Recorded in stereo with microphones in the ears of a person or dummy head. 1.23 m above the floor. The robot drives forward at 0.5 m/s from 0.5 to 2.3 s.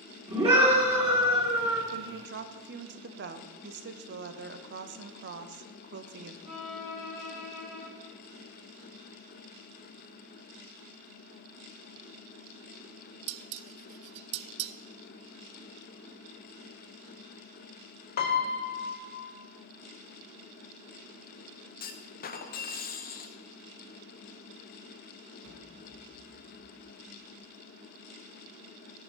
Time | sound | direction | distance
0.3 | a scream | 25° right (ahead or behind) | 2.5 m
1.9 | a woman speaking | 65° right (ahead or behind) | 0.8 m
6.4 | a violin | 30° right (ahead or behind) | 2.5 m
13.3 | dishes clattering | 65° right (ahead or behind) | 0.6 m
18.2 | a piano | 50° left (ahead or behind) | 1.0 m
21.8 | a clunk | 40° left (ahead or behind) | 0.8 m
25.4 | an explosion | 80° right | 4.5 m